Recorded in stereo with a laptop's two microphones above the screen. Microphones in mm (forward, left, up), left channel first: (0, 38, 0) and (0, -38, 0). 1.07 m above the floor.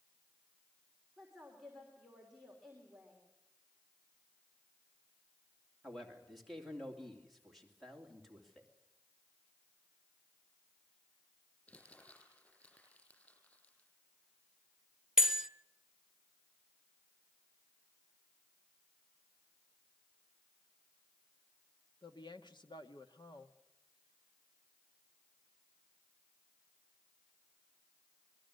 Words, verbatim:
Let's all give up the ordeal anyway. However, this gave her no ease, for she fell into a fit. They'll be anxious about you at home.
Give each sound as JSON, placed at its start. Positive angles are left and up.
{"t": 1.2, "sound": "a woman speaking", "side_deg": 0, "distance_m": 3.5}
{"t": 5.8, "sound": "a man speaking", "side_deg": 0, "distance_m": 3.0}
{"t": 11.7, "sound": "crumpling", "side_deg": 20, "distance_m": 7.5}
{"t": 15.2, "sound": "a bell", "side_deg": -10, "distance_m": 0.9}
{"t": 22.0, "sound": "a woman speaking", "side_deg": 75, "distance_m": 1.5}